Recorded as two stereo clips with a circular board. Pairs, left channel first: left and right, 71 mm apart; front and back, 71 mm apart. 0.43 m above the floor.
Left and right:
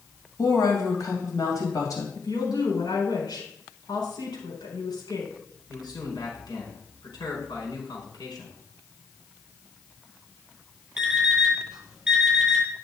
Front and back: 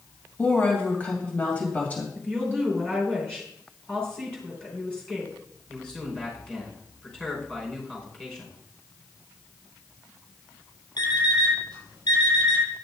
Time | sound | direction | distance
0.4 | a woman speaking | 65° left | 2.5 m
2.1 | a woman speaking | 80° left | 4.5 m
5.7 | a man speaking | 80° left | 4.5 m
11.0 | an alarm clock | 5° right | 5.5 m